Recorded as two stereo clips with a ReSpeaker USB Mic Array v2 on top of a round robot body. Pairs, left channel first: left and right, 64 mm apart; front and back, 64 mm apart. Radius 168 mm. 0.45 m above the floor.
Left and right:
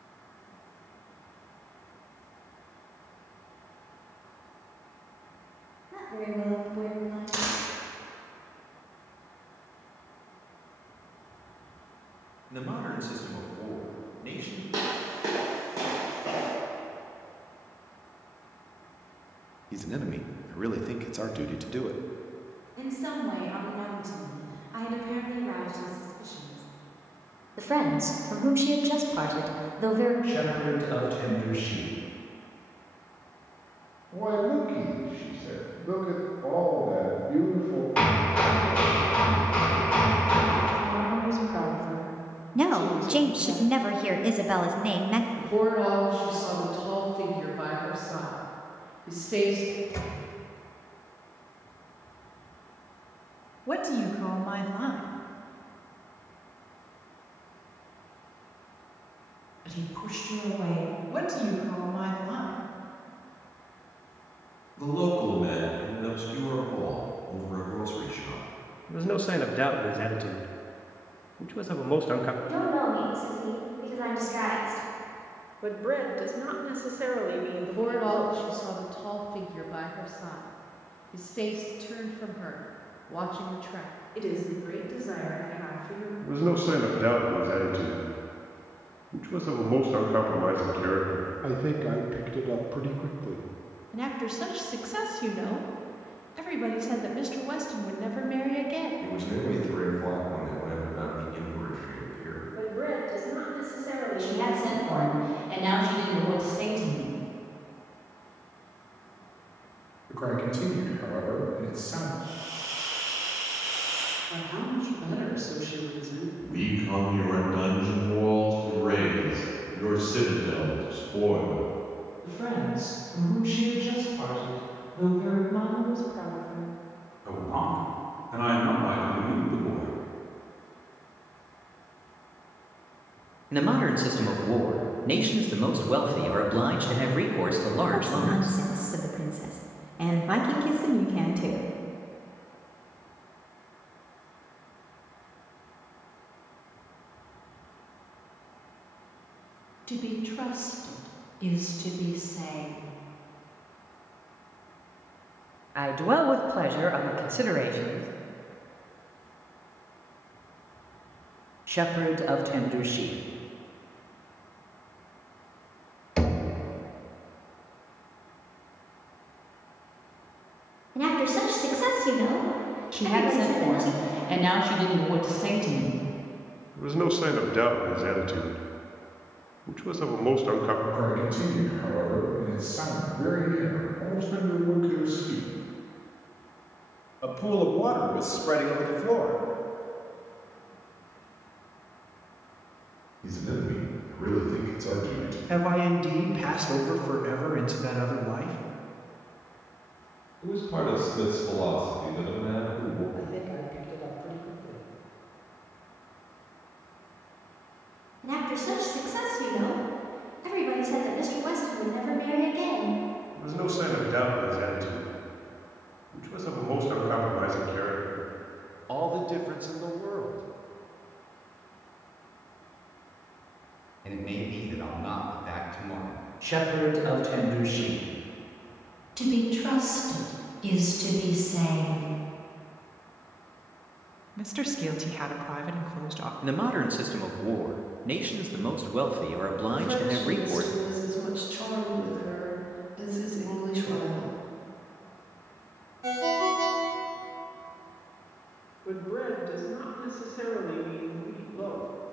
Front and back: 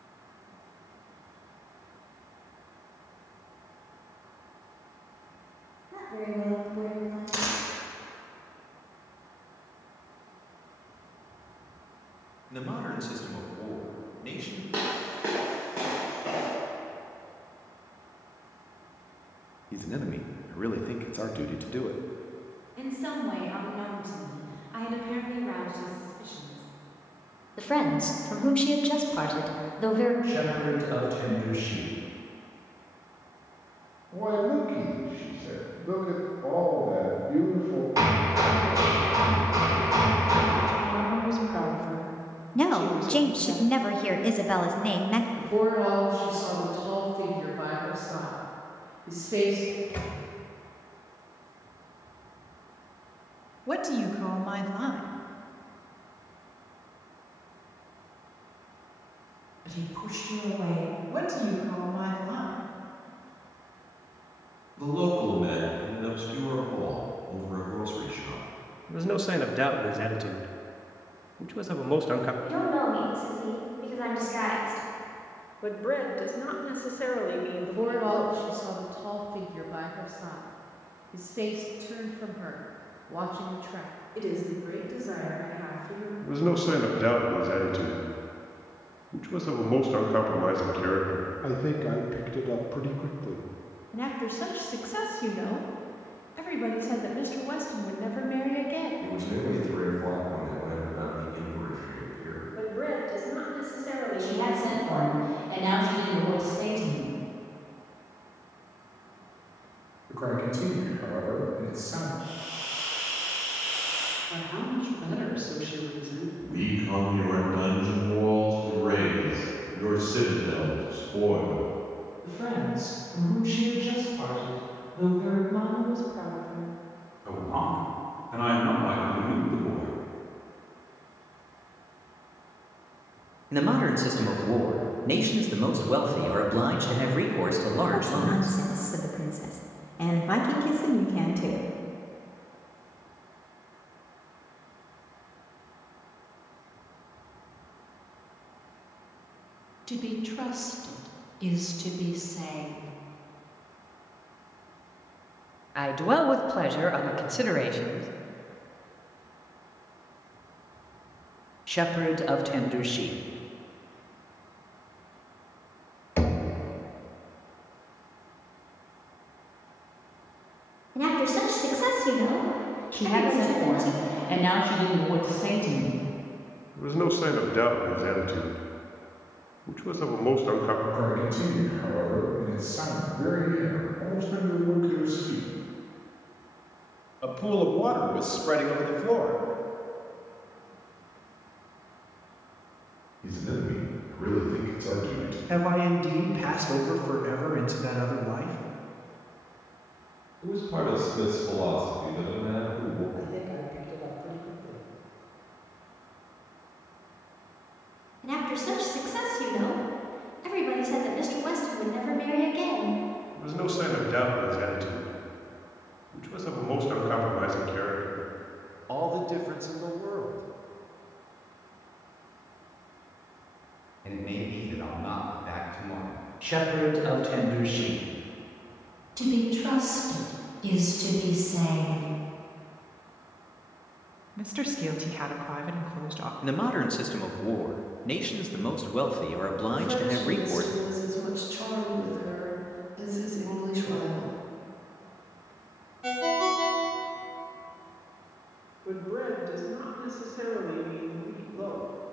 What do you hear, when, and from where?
5.9 s a woman speaking: 165° right, 1.4 m
7.3 s a dropped coin: 135° right, 0.9 m
12.5 s a man speaking: 75° right, 1.5 m
14.7 s footsteps: 115° right, 2 m; by 16.5 s 120° right, 3 m
19.7 s a man speaking: 5° right, 0.7 m
22.8 s a woman speaking: 120° right, 1.8 m
27.6 s a woman speaking: 65° right, 0.9 m
30.2 s a man speaking: 145° left, 2 m
34.1 s a man speaking: 135° right, 1.2 m
38.0 s hammering: 160° left, 1.1 m
40.8 s a woman speaking: 100° right, 1.2 m
42.5 s a woman speaking: 45° right, 0.7 m
45.4 s a woman speaking: 165° right, 1.3 m
49.7 s a microwave: 65° left, 1.0 m
53.7 s a woman speaking: 100° left, 0.9 m
59.6 s a woman speaking: 170° left, 1.8 m
61.1 s a woman speaking: 165° right, 1.8 m
64.8 s a man speaking: 125° left, 2 m
68.9 s a man speaking: 110° left, 0.7 m
72.4 s a woman speaking: 100° right, 1.7 m
75.6 s a woman speaking: 50° right, 0.9 m
77.6 s a woman speaking: 155° left, 0.8 m
84.2 s a woman speaking: 165° left, 1.9 m
86.2 s a man speaking: 90° right, 0.8 m
91.4 s a man speaking: 45° right, 0.8 m
93.9 s a woman speaking: 15° right, 1.2 m
99.0 s a man speaking: 175° left, 1.7 m
102.5 s a woman speaking: 85° right, 1.5 m
104.2 s a woman speaking: 165° right, 2 m
110.1 s a man speaking: 170° left, 2 m
112.2 s a hiss: 105° right, 2 m
114.3 s a woman speaking: 115° right, 1.7 m
116.4 s a man speaking: 170° right, 1.8 m
122.2 s a woman speaking: 150° right, 2.5 m
125.5 s a woman speaking: 150° left, 1.9 m
127.2 s a man speaking: 125° right, 2.5 m
133.5 s a man speaking: 145° right, 1.0 m
137.9 s a woman speaking: 35° right, 0.9 m
149.9 s a woman speaking: 90° left, 1.2 m
155.8 s a man speaking: 90° right, 0.8 m
161.7 s a man speaking: 85° right, 0.8 m
166.2 s knocking: 20° left, 1.0 m
170.9 s a woman speaking: 145° right, 1.7 m
172.9 s a woman speaking: 25° right, 1.4 m
176.8 s a man speaking: 25° right, 0.8 m
180.8 s a man speaking: 145° right, 1.5 m
187.2 s a man speaking: 70° left, 1.1 m
193.2 s a man speaking: 115° right, 2 m
195.5 s a man speaking: 150° right, 1.1 m
200.4 s a man speaking: 140° left, 1.7 m
203.2 s a man speaking: 145° left, 2.0 m
208.2 s a woman speaking: 90° right, 2.0 m
213.4 s a man speaking: 90° right, 1.6 m
218.9 s a man speaking: 145° right, 0.9 m
224.0 s a man speaking: 20° left, 1.5 m
226.4 s a man speaking: 110° right, 1.8 m
229.2 s a woman speaking: 170° right, 2.5 m
234.4 s a woman speaking: 160° right, 0.8 m
236.4 s a man speaking: 55° right, 0.8 m
239.7 s a woman speaking: 150° right, 1.7 m
246.0 s a ringtone: 100° right, 1.1 m
248.8 s a woman speaking: 150° left, 1.8 m